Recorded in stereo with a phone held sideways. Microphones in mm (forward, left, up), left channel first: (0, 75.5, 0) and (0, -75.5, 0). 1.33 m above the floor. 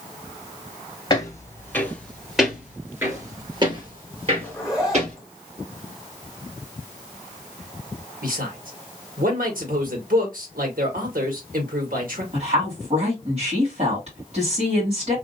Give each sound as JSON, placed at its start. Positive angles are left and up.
{"t": 1.1, "sound": "footsteps", "side_deg": 25, "distance_m": 1.5}
{"t": 4.4, "sound": "a zipper", "side_deg": -5, "distance_m": 1.9}
{"t": 8.2, "sound": "a man speaking", "side_deg": -70, "distance_m": 1.6}
{"t": 12.3, "sound": "a woman speaking", "side_deg": -45, "distance_m": 2.0}